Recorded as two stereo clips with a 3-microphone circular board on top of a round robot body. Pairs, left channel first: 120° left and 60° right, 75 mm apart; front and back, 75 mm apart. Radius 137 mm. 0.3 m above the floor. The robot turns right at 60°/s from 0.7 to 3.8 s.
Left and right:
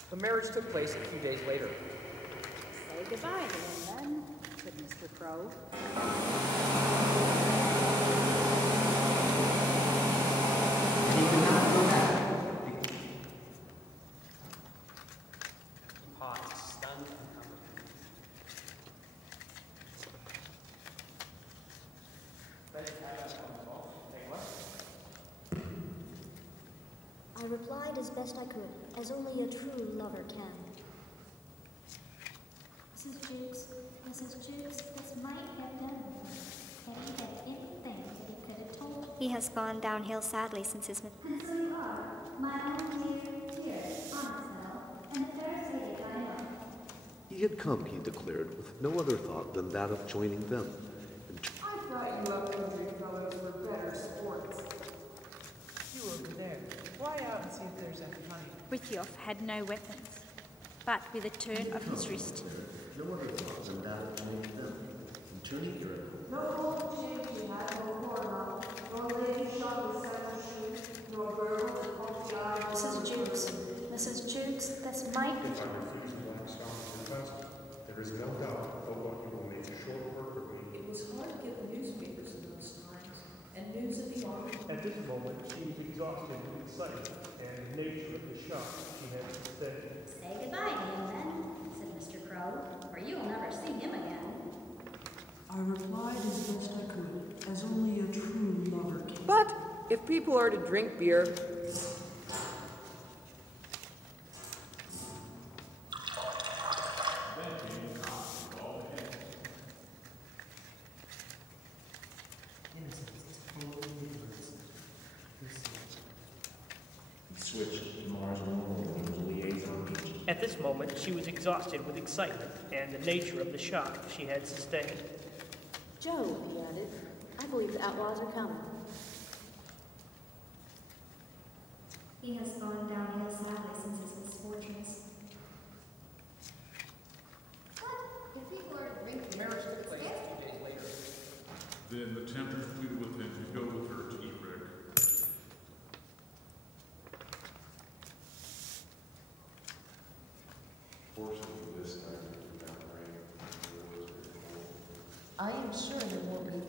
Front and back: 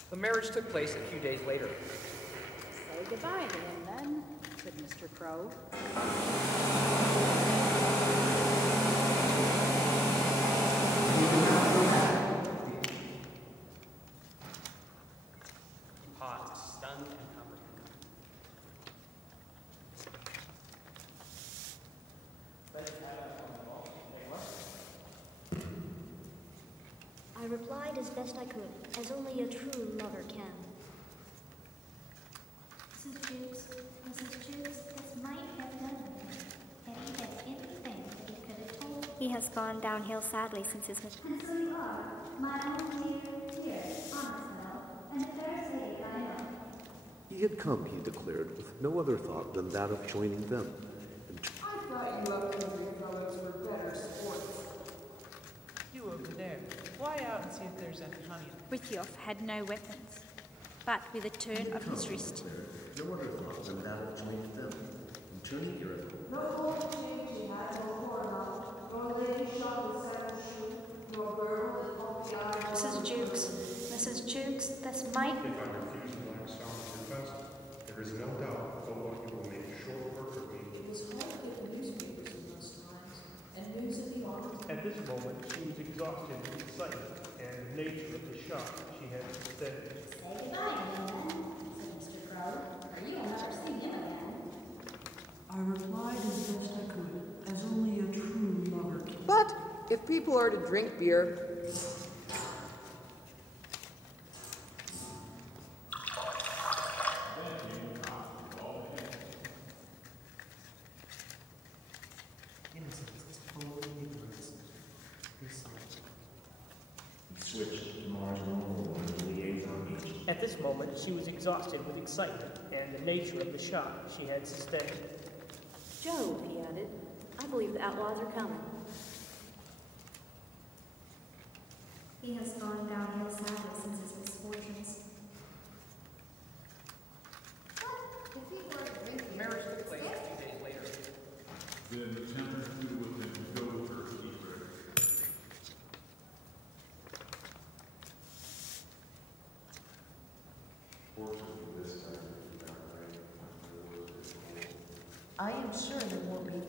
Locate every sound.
0.1 s a man speaking: 90° right, 1.9 m; by 1.8 s 25° right, 1.9 m
2.7 s a woman speaking: 165° right, 1.2 m; by 5.6 s 100° right, 1.2 m
5.7 s a hair dryer: 55° right, 9 m
11.0 s a man speaking: 40° left, 4 m
12.8 s a finger snap: 80° right, 3 m
16.0 s a man speaking: 105° left, 3 m
22.7 s hammering: 10° right, 7.5 m
27.4 s a woman speaking: 105° left, 2.5 m
32.9 s a woman speaking: 75° left, 4.5 m
39.2 s a woman speaking: 20° left, 0.9 m
41.2 s a woman speaking: 35° right, 5 m
47.3 s a man speaking: 170° right, 1.1 m
51.6 s a woman speaking: 25° right, 5.5 m
55.9 s a woman speaking: 105° right, 2.5 m
58.7 s a woman speaking: 65° left, 0.9 m
61.5 s a man speaking: 45° right, 4.5 m
66.3 s a woman speaking: 15° right, 5.5 m
72.7 s a woman speaking: 105° right, 3 m
75.4 s a man speaking: 75° left, 8.5 m
80.7 s a woman speaking: 5° left, 7.5 m
84.7 s a man speaking: 75° right, 2.5 m
90.1 s a woman speaking: 20° left, 6.5 m
95.5 s a woman speaking: 65° left, 5.5 m
99.3 s a woman speaking: 10° right, 1.3 m
101.6 s a cupboard door: 25° right, 9 m
105.9 s a running tap: 70° right, 2.5 m
107.3 s a man speaking: 15° left, 6.5 m
112.7 s a man speaking: 80° right, 5 m
117.3 s a man speaking: 65° left, 7 m
120.3 s a man speaking: 20° left, 1.9 m
126.0 s a woman speaking: 125° left, 2 m
132.2 s a woman speaking: 60° right, 6.5 m
137.8 s a woman speaking: 45° right, 5 m
139.3 s a man speaking: 65° right, 3.5 m
141.9 s a man speaking: 35° left, 7 m
145.0 s a dropped coin: 75° left, 0.9 m
151.2 s a man speaking: 35° left, 9 m
155.4 s a woman speaking: 50° right, 3.5 m